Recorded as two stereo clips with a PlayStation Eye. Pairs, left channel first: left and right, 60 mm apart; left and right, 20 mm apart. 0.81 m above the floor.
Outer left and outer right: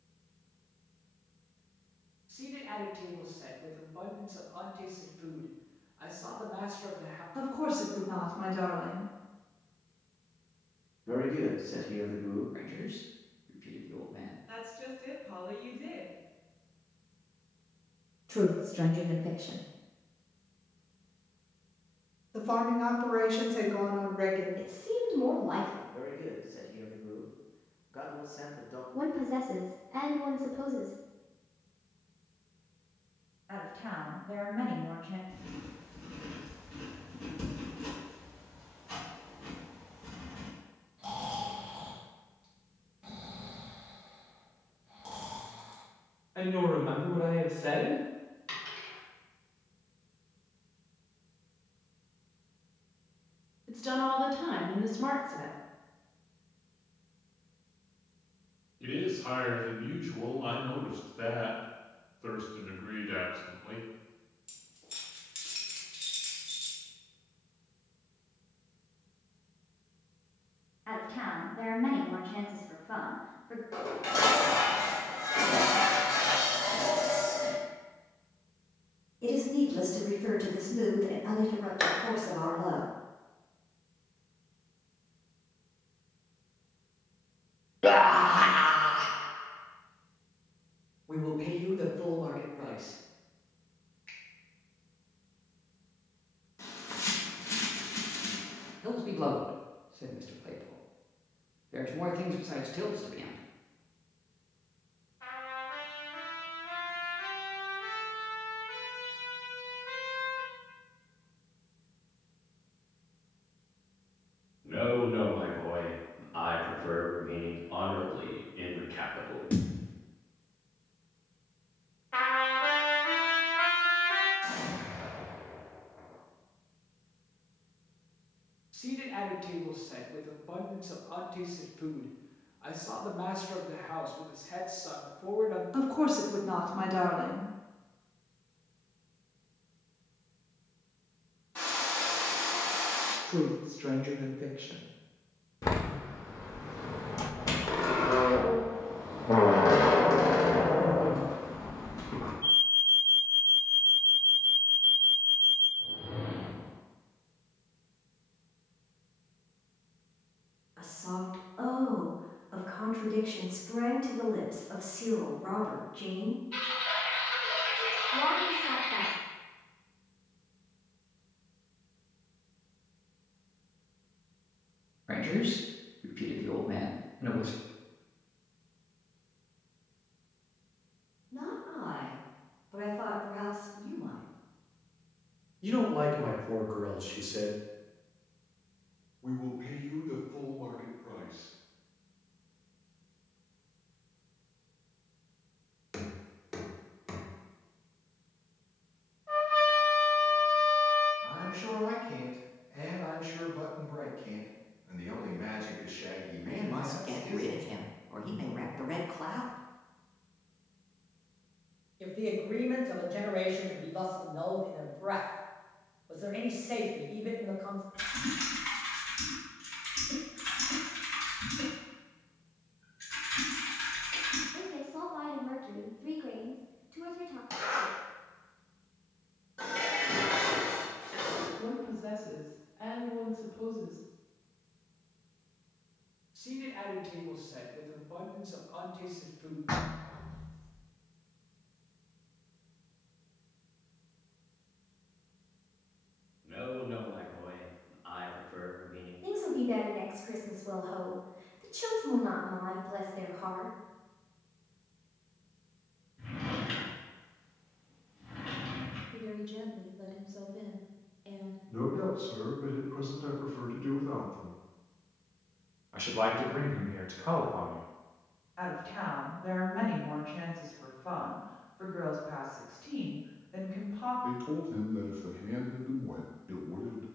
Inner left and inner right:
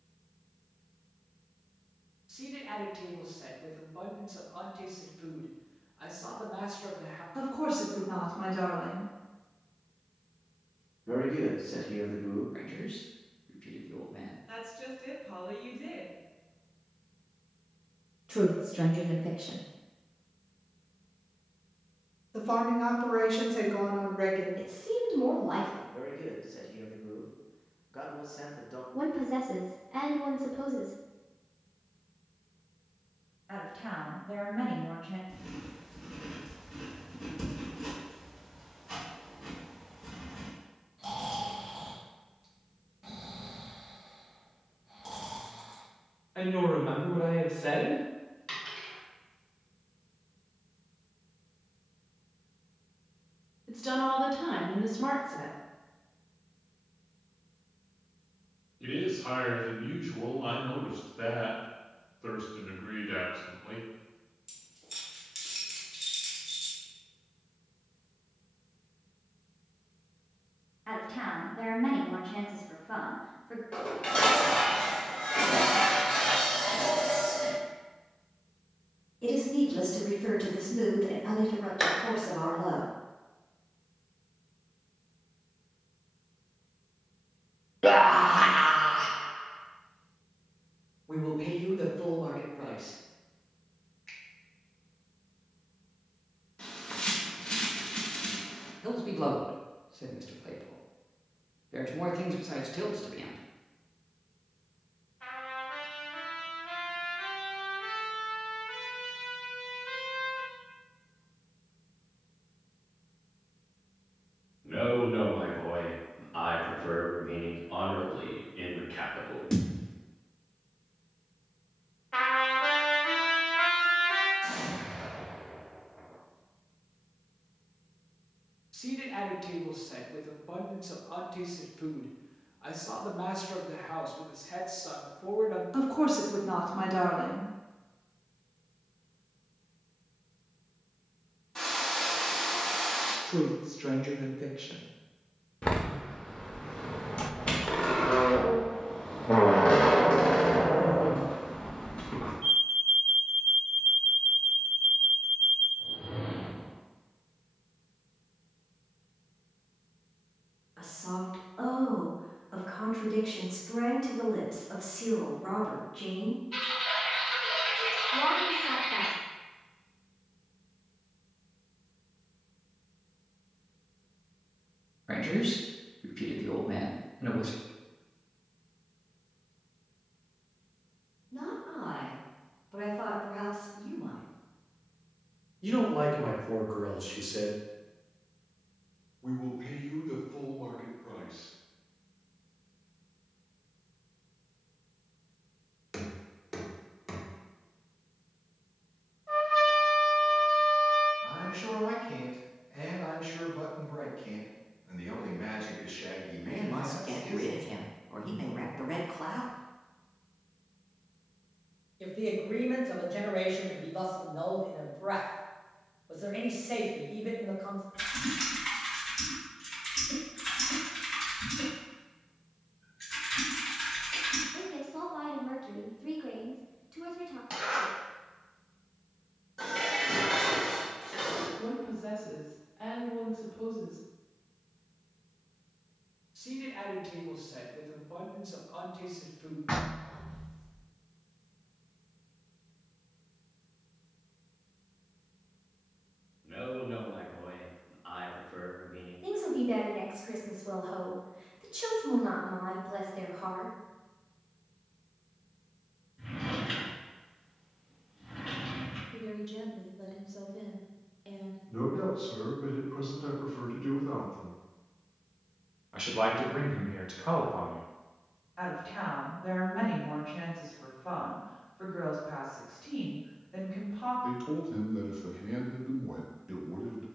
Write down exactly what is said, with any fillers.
Seated at a table set with abundance of untasted food, I saw the master of the house. Of course it would not, my darling. Very good, said he of the group. Rangers? Repeated the old man. That's just it, Polly, you did. Truth stranger than fiction. The farming operations had gone on regularly. It seemed more likely. Very good, said he of the group. God will send the dog. One possesses, and one supposes. Out of town, there are many more chances. And you'll remember what I have said? It's done all the time in the smart set. It is higher than usual, I noticed that, Thurston agreed absently. Out of town, there are many more chances for fun. For It is needless to refer to the smooth and uninterrupted course of our love. We will pay you the full market price. Hills be blowed, said Mister Claypole. There's more things besides tills to be owned. No, no, my boy. I prefer remaining honorably in the capital. Seated at a table set with abundance of untasted food, I saw the master of the house with his head sunk forward on. Of course it would not, my darling. Truth stranger than fiction. A soft "oh" of contradiction sprang to the lips of Cyril, Robert, Jane. Why he sat fast. Rangers? Repeated the old man in a whisper. Not I, but I thought perhaps you might. You don't like my poor girl, she said. We will pay you the full market price. I'm sure I can't, and I'm sure Button Bright can't. And the only magic a Shaggy Man must has get is rid of him, or he may wreck the Red Cloud. If the agreements of a generation could be thus annulled in a breath, was there any safety even in the comfort? Liquid sulfide of mercury, three grains, two or three times. One possesses, and one supposes. Seated at a table set with abundance of untasted food. No, no, my boy. I prefer remaining. Things will be better next Christmas, we'll hope. The children will not mind, bless their heart. He very gently let himself in, and... No doubt, sir, but at present I prefer to do without them. I should like to bring him here to call upon you. Out of town, there are many more chances for fun for girls past sixteen than can possibly... They told him that if the hand had been wet, it would have...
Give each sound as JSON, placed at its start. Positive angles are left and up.
{"t": 2.3, "sound": "a man speaking", "side_deg": -30, "distance_m": 0.9}
{"t": 7.3, "sound": "a woman speaking", "side_deg": 5, "distance_m": 1.1}
{"t": 11.1, "sound": "a man speaking", "side_deg": 10, "distance_m": 1.7}
{"t": 12.5, "sound": "a man speaking", "side_deg": 55, "distance_m": 0.8}
{"t": 14.5, "sound": "a woman speaking", "side_deg": -20, "distance_m": 1.0}
{"t": 18.3, "sound": "a woman speaking", "side_deg": -55, "distance_m": 0.9}
{"t": 22.3, "sound": "a woman speaking", "side_deg": 5, "distance_m": 0.6}
{"t": 24.6, "sound": "a woman speaking", "side_deg": -10, "distance_m": 0.9}
{"t": 25.9, "sound": "a man speaking", "side_deg": 35, "distance_m": 0.7}
{"t": 28.9, "sound": "a woman speaking", "side_deg": -60, "distance_m": 0.9}
{"t": 33.5, "sound": "a woman speaking", "side_deg": -35, "distance_m": 0.7}
{"t": 35.3, "sound": "writing", "side_deg": 10, "distance_m": 1.5}
{"t": 41.0, "sound": "snoring", "side_deg": -15, "distance_m": 0.8}
{"t": 46.4, "sound": "a woman speaking", "side_deg": 50, "distance_m": 1.5}
{"t": 48.5, "sound": "a dropped coin", "side_deg": 20, "distance_m": 1.8}
{"t": 53.7, "sound": "a woman speaking", "side_deg": 0, "distance_m": 0.7}
{"t": 58.8, "sound": "a man speaking", "side_deg": 0, "distance_m": 1.1}
{"t": 64.5, "sound": "keys jangling", "side_deg": -10, "distance_m": 0.8}
{"t": 70.9, "sound": "a woman speaking", "side_deg": 25, "distance_m": 0.6}
{"t": 73.7, "sound": "dishes clattering", "side_deg": 70, "distance_m": 0.7}
{"t": 79.2, "sound": "a woman speaking", "side_deg": 55, "distance_m": 1.4}
{"t": 81.8, "sound": "a clap", "side_deg": 0, "distance_m": 0.6}
{"t": 87.8, "sound": "a scream", "side_deg": 5, "distance_m": 0.5}
{"t": 91.1, "sound": "a man speaking", "side_deg": 5, "distance_m": 1.3}
{"t": 94.1, "sound": "a finger snap", "side_deg": 20, "distance_m": 0.7}
{"t": 96.6, "sound": "a bird", "side_deg": 50, "distance_m": 0.5}
{"t": 98.8, "sound": "a man speaking", "side_deg": -20, "distance_m": 0.6}
{"t": 105.2, "sound": "a trumpet", "side_deg": 70, "distance_m": 0.9}
{"t": 114.6, "sound": "a man speaking", "side_deg": 55, "distance_m": 1.9}
{"t": 119.5, "sound": "a thud", "side_deg": 20, "distance_m": 0.5}
{"t": 122.1, "sound": "a trumpet", "side_deg": 35, "distance_m": 0.6}
{"t": 124.4, "sound": "an explosion", "side_deg": 20, "distance_m": 1.2}
{"t": 128.7, "sound": "a man speaking", "side_deg": 20, "distance_m": 0.5}
{"t": 135.7, "sound": "a woman speaking", "side_deg": -10, "distance_m": 0.5}
{"t": 141.6, "sound": "frying", "side_deg": 25, "distance_m": 1.2}
{"t": 143.2, "sound": "a woman speaking", "side_deg": -30, "distance_m": 0.6}
{"t": 145.6, "sound": "a door slam", "side_deg": 80, "distance_m": 0.6}
{"t": 152.4, "sound": "an alarm", "side_deg": 40, "distance_m": 1.5}
{"t": 155.8, "sound": "a whoosh", "side_deg": 40, "distance_m": 1.6}
{"t": 160.8, "sound": "a woman speaking", "side_deg": 15, "distance_m": 1.0}
{"t": 166.5, "sound": "typing on a keyboard", "side_deg": 15, "distance_m": 1.1}
{"t": 168.1, "sound": "a woman speaking", "side_deg": 55, "distance_m": 0.7}
{"t": 175.1, "sound": "a man speaking", "side_deg": 30, "distance_m": 0.6}
{"t": 181.3, "sound": "a woman speaking", "side_deg": 45, "distance_m": 0.8}
{"t": 185.6, "sound": "a man speaking", "side_deg": -5, "distance_m": 0.7}
{"t": 189.2, "sound": "a man speaking", "side_deg": 35, "distance_m": 0.8}
{"t": 195.9, "sound": "knocking", "side_deg": -5, "distance_m": 0.6}
{"t": 199.3, "sound": "a trumpet", "side_deg": 10, "distance_m": 0.8}
{"t": 201.2, "sound": "a man speaking", "side_deg": 40, "distance_m": 1.7}
{"t": 206.4, "sound": "a man speaking", "side_deg": 0, "distance_m": 0.6}
{"t": 212.0, "sound": "a man speaking", "side_deg": -15, "distance_m": 0.9}
{"t": 217.9, "sound": "typing on a keyboard", "side_deg": 15, "distance_m": 1.4}
{"t": 224.5, "sound": "a woman speaking", "side_deg": -30, "distance_m": 0.7}
{"t": 227.5, "sound": "a zipper", "side_deg": -65, "distance_m": 1.0}
{"t": 229.6, "sound": "dishes clattering", "side_deg": 25, "distance_m": 0.6}
{"t": 231.6, "sound": "a woman speaking", "side_deg": 45, "distance_m": 1.3}
{"t": 236.3, "sound": "a man speaking", "side_deg": -5, "distance_m": 1.3}
{"t": 239.7, "sound": "knocking", "side_deg": 80, "distance_m": 1.4}
{"t": 246.4, "sound": "a man speaking", "side_deg": -10, "distance_m": 1.0}
{"t": 249.2, "sound": "a woman speaking", "side_deg": -55, "distance_m": 1.1}
{"t": 256.2, "sound": "a drawer", "side_deg": 5, "distance_m": 1.5}
{"t": 259.1, "sound": "a woman speaking", "side_deg": -15, "distance_m": 0.7}
{"t": 261.7, "sound": "a man speaking", "side_deg": 25, "distance_m": 1.3}
{"t": 265.9, "sound": "a man speaking", "side_deg": -45, "distance_m": 0.6}
{"t": 268.6, "sound": "a woman speaking", "side_deg": 15, "distance_m": 1.7}
{"t": 274.2, "sound": "a man speaking", "side_deg": -35, "distance_m": 0.6}